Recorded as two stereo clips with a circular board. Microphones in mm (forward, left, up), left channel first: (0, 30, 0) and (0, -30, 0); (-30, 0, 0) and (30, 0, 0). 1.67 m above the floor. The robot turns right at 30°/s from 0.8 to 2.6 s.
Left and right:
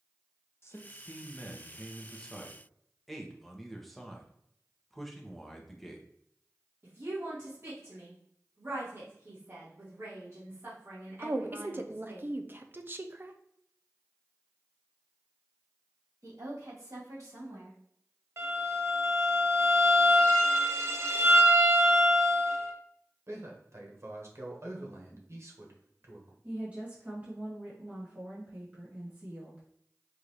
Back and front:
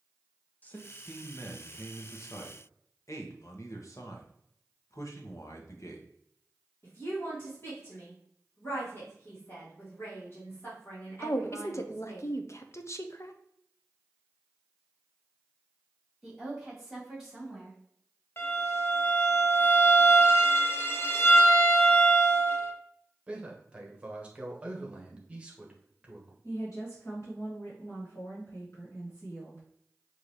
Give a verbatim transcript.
Sixteen men came into sight, eight on either side, pushing wide the gate. If you want to speak to me, write it, he said, with rage and suffering in every Oh, line isn't of it his lucky face. you kept it? She cried. The oak had suffered somewhere. Better, they advised, go overland eastward to a He had just come to one written on foreign paper and sealed.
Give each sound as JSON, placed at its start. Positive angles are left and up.
{"t": 0.6, "sound": "a man speaking", "azimuth_deg": 125, "distance_m": 0.9}
{"t": 6.8, "sound": "a woman speaking", "azimuth_deg": -130, "distance_m": 1.8}
{"t": 11.2, "sound": "a woman speaking", "azimuth_deg": -140, "distance_m": 0.5}
{"t": 16.2, "sound": "a woman speaking", "azimuth_deg": -85, "distance_m": 2.5}
{"t": 18.4, "sound": "a violin", "azimuth_deg": -130, "distance_m": 0.7}
{"t": 23.3, "sound": "a man speaking", "azimuth_deg": -65, "distance_m": 1.0}
{"t": 26.4, "sound": "a woman speaking", "azimuth_deg": -150, "distance_m": 1.8}